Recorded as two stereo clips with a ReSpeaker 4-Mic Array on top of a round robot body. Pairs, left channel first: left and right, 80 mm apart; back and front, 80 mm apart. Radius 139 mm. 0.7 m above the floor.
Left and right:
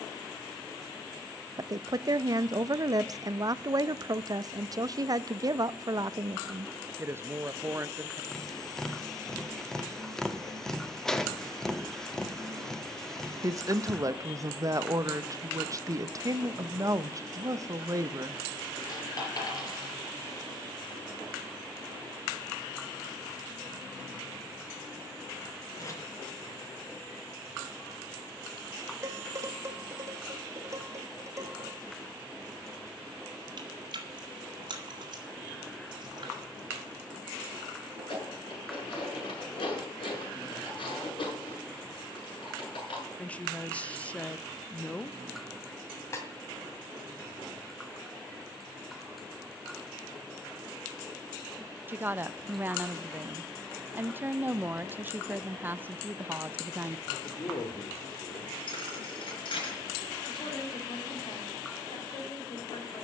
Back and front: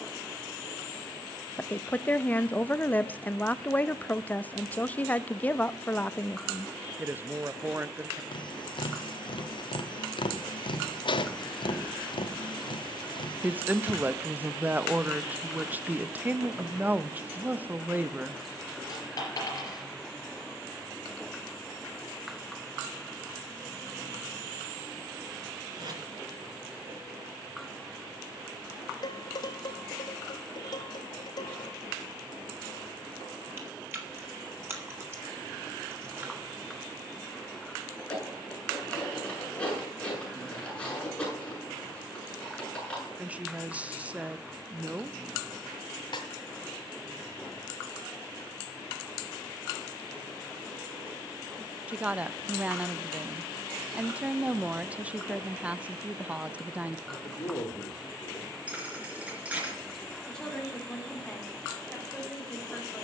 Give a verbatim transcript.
But they put their hands over her lips and laughed away her protest until she had to give up for laughing with them. It is more abhorrent than... His intellect was of that order to which the attainment of knowledge is less a labor. And she has said no? She got up and ran out of the room, and returned no more till she heard them passing through the hall to the dining room.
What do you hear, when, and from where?
1.6 s a woman speaking: 115° right, 0.6 m
7.0 s a man speaking: 50° right, 0.6 m
8.3 s tapping: 175° left, 1.2 m
13.4 s a woman speaking: 60° right, 0.8 m
18.9 s a dropped coin: 135° left, 4 m
25.8 s tape being pulled: 35° left, 3.5 m
29.0 s dishes clattering: 145° right, 1.6 m
33.6 s chewing: 60° right, 3 m
38.1 s dishes clattering: 105° left, 7.5 m
43.2 s a woman speaking: 45° left, 0.8 m
46.1 s a snare drum: 150° left, 2 m
51.9 s a woman speaking: 55° right, 0.5 m
57.1 s a man speaking: 135° left, 2.5 m
58.7 s a thud: 75° left, 4.5 m
60.3 s a woman speaking: 100° left, 3 m